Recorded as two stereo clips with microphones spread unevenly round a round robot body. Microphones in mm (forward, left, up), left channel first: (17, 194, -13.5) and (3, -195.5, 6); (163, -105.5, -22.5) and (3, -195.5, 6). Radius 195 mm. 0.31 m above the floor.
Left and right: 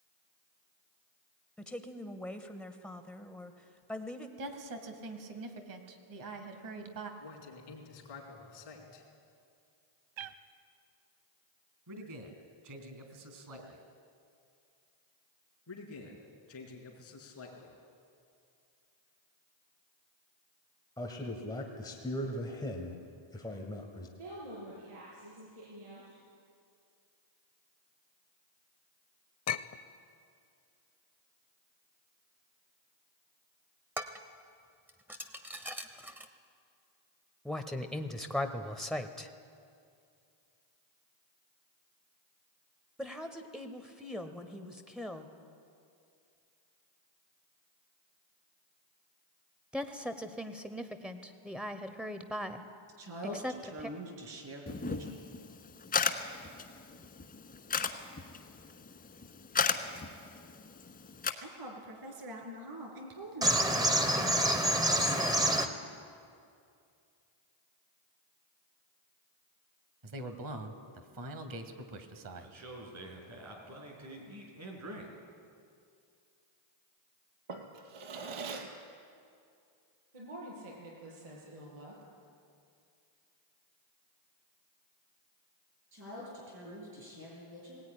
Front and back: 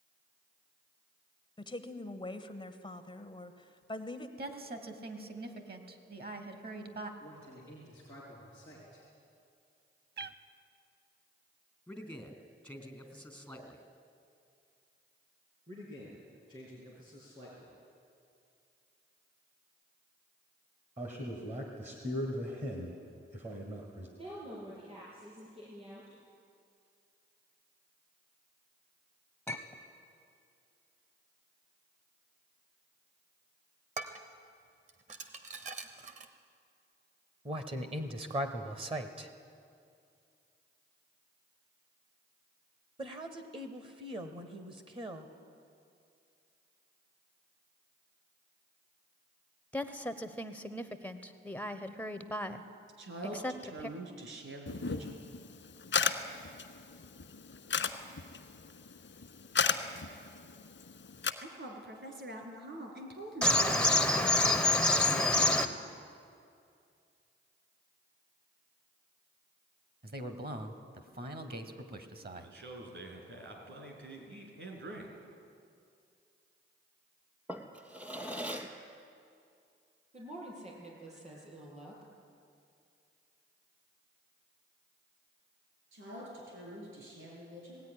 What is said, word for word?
By taking them away from their father, or by leaving... Death sets a thing significant. The eye had hurried by. What an indescribable sight. Read again, changing emphasis slightly. Read again, changing emphasis slightly. I should have lacked the spirit of a hen if I had not... They'll know where the axe is and get me out. What an indescribable sight. But how did Abel feel when he was killed? Death sets a thing significant. The eye had hurried by. The child except determined to, to share religion. I called the professor out in the hall and told him. As they were blown, the final gates were pushed aside. It shows they have had plenty to eat and drink. Good morning, Saint Nicholas, says ill luck. Child determined to share religion.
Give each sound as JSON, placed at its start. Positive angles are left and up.
{"t": 1.6, "sound": "a woman speaking", "azimuth_deg": 5, "distance_m": 1.2}
{"t": 4.4, "sound": "a woman speaking", "azimuth_deg": -125, "distance_m": 2.5}
{"t": 7.2, "sound": "a man speaking", "azimuth_deg": 110, "distance_m": 4.5}
{"t": 10.2, "sound": "a cat meowing", "azimuth_deg": -115, "distance_m": 0.9}
{"t": 11.9, "sound": "a man speaking", "azimuth_deg": -50, "distance_m": 4.0}
{"t": 15.7, "sound": "a man speaking", "azimuth_deg": 140, "distance_m": 4.5}
{"t": 21.0, "sound": "a man speaking", "azimuth_deg": 160, "distance_m": 1.7}
{"t": 24.2, "sound": "a woman speaking", "azimuth_deg": -95, "distance_m": 6.5}
{"t": 29.5, "sound": "a clink", "azimuth_deg": 100, "distance_m": 0.5}
{"t": 34.0, "sound": "dishes clattering", "azimuth_deg": 180, "distance_m": 0.9}
{"t": 37.5, "sound": "a man speaking", "azimuth_deg": 170, "distance_m": 0.9}
{"t": 43.0, "sound": "a woman speaking", "azimuth_deg": 175, "distance_m": 1.1}
{"t": 49.7, "sound": "a woman speaking", "azimuth_deg": 0, "distance_m": 0.9}
{"t": 52.9, "sound": "a woman speaking", "azimuth_deg": -150, "distance_m": 4.0}
{"t": 54.7, "sound": "a camera shutter", "azimuth_deg": 20, "distance_m": 1.1}
{"t": 61.4, "sound": "a woman speaking", "azimuth_deg": -130, "distance_m": 4.0}
{"t": 63.4, "sound": "a bird", "azimuth_deg": -20, "distance_m": 1.0}
{"t": 70.0, "sound": "a man speaking", "azimuth_deg": -125, "distance_m": 1.9}
{"t": 72.3, "sound": "a man speaking", "azimuth_deg": -145, "distance_m": 4.5}
{"t": 77.5, "sound": "a drawer", "azimuth_deg": -70, "distance_m": 2.5}
{"t": 80.1, "sound": "a woman speaking", "azimuth_deg": -100, "distance_m": 8.5}
{"t": 85.9, "sound": "a woman speaking", "azimuth_deg": -155, "distance_m": 7.0}